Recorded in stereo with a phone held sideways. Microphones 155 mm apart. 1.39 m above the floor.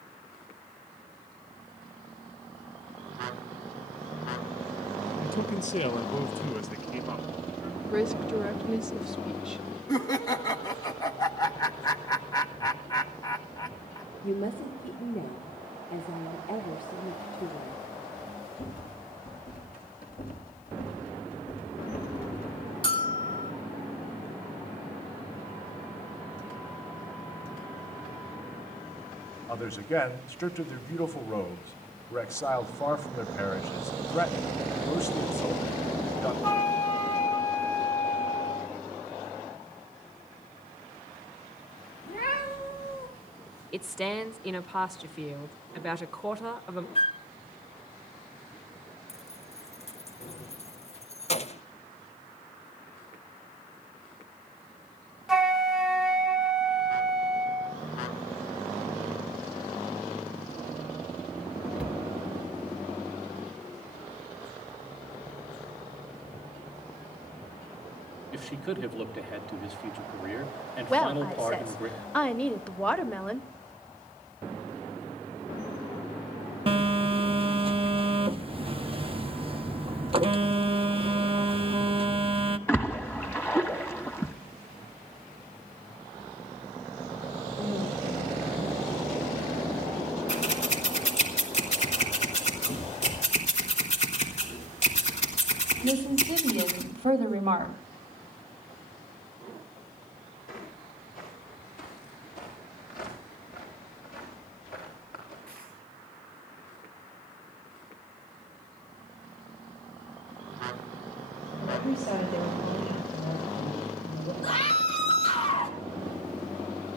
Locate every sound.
5.2 s a man speaking: 70° left (ahead or behind), 0.9 m; by 7.8 s 25° right (ahead or behind), 1.7 m
7.9 s a woman speaking: 5° right (ahead or behind), 0.8 m
9.9 s laughter: 25° left (ahead or behind), 1.6 m
14.2 s a woman speaking: 60° left (ahead or behind), 1.8 m
18.6 s a rattle: 70° left (ahead or behind), 5.5 m
22.8 s a bell: 35° left (ahead or behind), 4 m
29.5 s a man speaking: 20° left (ahead or behind), 1.4 m
36.4 s a flute: 40° left (ahead or behind), 1.8 m
42.1 s a cat meowing: 70° left (ahead or behind), 3.5 m
43.7 s a woman speaking: centre (ahead or behind), 0.8 m
47.0 s a flute: 35° left (ahead or behind), 0.5 m
49.1 s keys jangling: 45° left (ahead or behind), 0.5 m
55.3 s a flute: 5° right (ahead or behind), 1.5 m
61.8 s a cupboard door: 5° right (ahead or behind), 0.7 m
68.3 s a man speaking: centre (ahead or behind), 2 m
70.9 s a woman speaking: 5° left (ahead or behind), 1.0 m
76.7 s a phone buzzing: 35° right (ahead or behind), 0.8 m
82.7 s a splash: 15° left (ahead or behind), 1.5 m
87.6 s a woman speaking: 20° left (ahead or behind), 4 m
90.3 s scissors: 45° left (ahead or behind), 3 m
95.8 s a woman speaking: 40° right (ahead or behind), 3 m
100.5 s footsteps: 65° left (ahead or behind), 8.5 m; by 105.4 s 75° left (ahead or behind), 10.5 m
105.5 s a dropped coin: 5° left (ahead or behind), 9.5 m
111.6 s a woman speaking: 60° left (ahead or behind), 3.5 m
114.4 s a scream: 40° left (ahead or behind), 3.5 m